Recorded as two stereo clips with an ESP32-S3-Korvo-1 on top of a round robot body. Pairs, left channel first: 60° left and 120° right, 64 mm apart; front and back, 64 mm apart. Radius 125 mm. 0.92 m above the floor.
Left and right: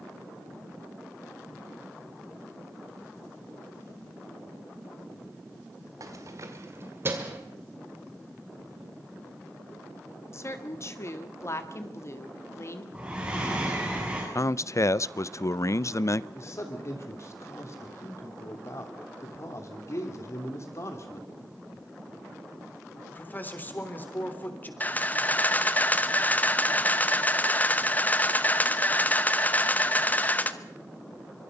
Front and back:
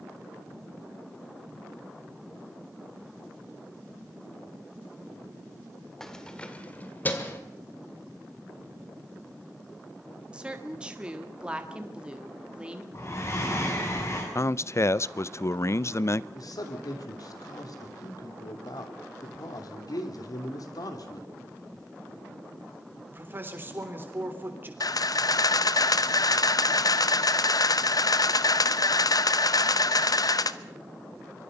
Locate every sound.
6.0 s keys jangling: 85° right, 1.9 m; by 7.4 s 60° right, 2.5 m
10.3 s a woman speaking: 105° left, 1.7 m
12.9 s breathing: 45° right, 7.5 m
14.3 s a man speaking: 35° left, 0.7 m
16.4 s a man speaking: 20° left, 3.5 m
23.1 s a man speaking: 120° left, 3.5 m
24.8 s a camera shutter: 5° right, 1.1 m